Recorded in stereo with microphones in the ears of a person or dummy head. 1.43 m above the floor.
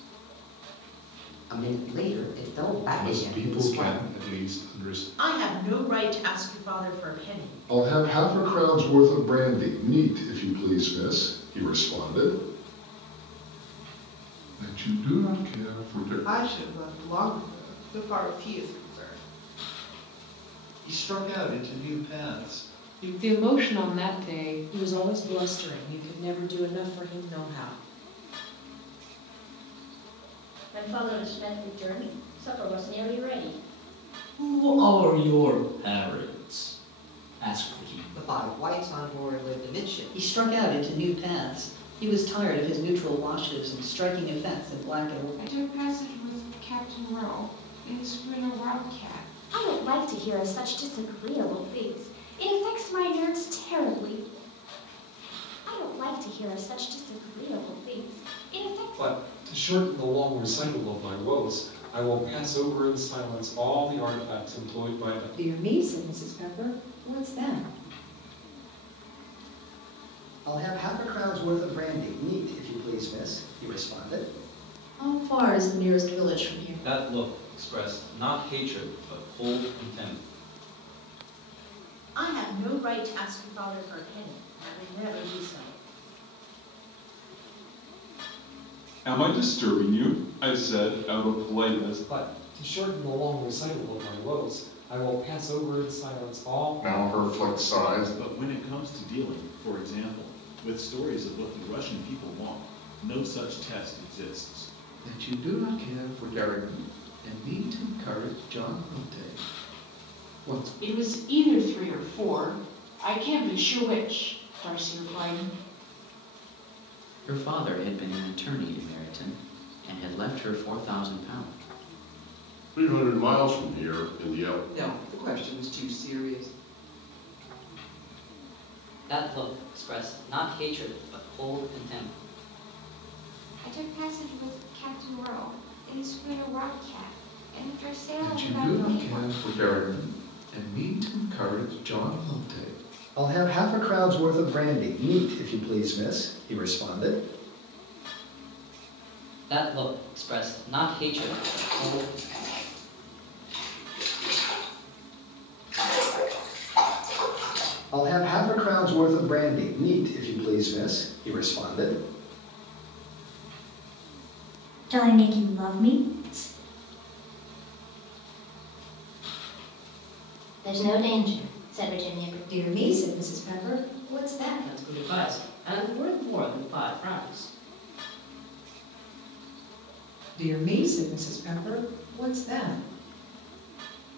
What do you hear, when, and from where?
1.5 s a man speaking: 65° left (ahead or behind), 0.8 m
2.9 s a man speaking: 35° right (ahead or behind), 0.5 m
5.2 s a woman speaking: 50° right (ahead or behind), 0.9 m
7.7 s a man speaking: 55° right (ahead or behind), 0.6 m
14.6 s a man speaking: 55° right (ahead or behind), 0.7 m
16.2 s a woman speaking: 45° left (ahead or behind), 0.5 m
20.8 s a man speaking: 15° right (ahead or behind), 1.2 m
23.2 s a woman speaking: 5° left (ahead or behind), 0.6 m
24.7 s a woman speaking: 20° left (ahead or behind), 0.7 m
30.7 s a woman speaking: 30° right (ahead or behind), 0.9 m
34.4 s a man speaking: 60° right (ahead or behind), 0.7 m
38.1 s a man speaking: 25° left (ahead or behind), 0.8 m
40.1 s a man speaking: 40° right (ahead or behind), 0.6 m
45.4 s a woman speaking: 80° left, 1.3 m
49.5 s a woman speaking: 65° left (ahead or behind), 0.6 m
55.7 s a woman speaking: 60° left (ahead or behind), 0.7 m
59.0 s a man speaking: 30° right (ahead or behind), 0.9 m
65.3 s a woman speaking: 35° right (ahead or behind), 0.6 m
70.5 s a man speaking: 65° right (ahead or behind), 0.6 m
75.0 s a woman speaking: 80° left, 1.1 m
76.8 s a man speaking: 40° right (ahead or behind), 0.6 m
82.2 s a woman speaking: 75° right (ahead or behind), 0.8 m
89.0 s a man speaking: 15° left (ahead or behind), 1.1 m
92.1 s a man speaking: 10° left (ahead or behind), 0.9 m
96.8 s a man speaking: 30° left (ahead or behind), 0.9 m
98.2 s a man speaking: 50° left (ahead or behind), 0.5 m
105.0 s a man speaking: 50° right (ahead or behind), 0.7 m
110.8 s a woman speaking: 20° left (ahead or behind), 0.6 m
117.3 s a man speaking: 45° left (ahead or behind), 0.7 m
122.8 s a man speaking: 80° left, 0.8 m
124.7 s a woman speaking: 75° right (ahead or behind), 1.0 m
129.1 s a man speaking: 10° right (ahead or behind), 1.0 m
133.6 s a woman speaking: 75° right (ahead or behind), 0.7 m
138.2 s a man speaking: 80° left, 1.0 m
143.2 s a man speaking: 45° right (ahead or behind), 0.6 m
149.5 s a man speaking: 30° right (ahead or behind), 0.7 m
151.2 s a splash: 5° left (ahead or behind), 1.1 m
157.9 s a man speaking: 20° left (ahead or behind), 0.7 m
164.9 s a woman speaking: 5° right (ahead or behind), 1.3 m
170.6 s a woman speaking: 25° left (ahead or behind), 0.8 m
172.5 s a woman speaking: 85° left, 1.2 m
174.6 s a woman speaking: 55° right (ahead or behind), 0.9 m
180.3 s a woman speaking: 65° right (ahead or behind), 1.0 m